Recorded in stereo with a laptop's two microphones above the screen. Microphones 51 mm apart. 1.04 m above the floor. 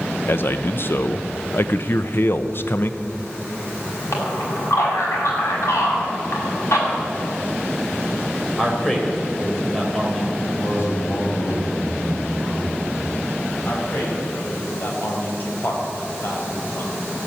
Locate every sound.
0.3 s a man speaking: 50° left (ahead or behind), 0.7 m
4.1 s a man speaking: 65° left (ahead or behind), 6 m
8.6 s a man speaking: 10° left (ahead or behind), 4 m
10.4 s a man speaking: 55° left (ahead or behind), 7 m
13.7 s a man speaking: 45° left (ahead or behind), 5 m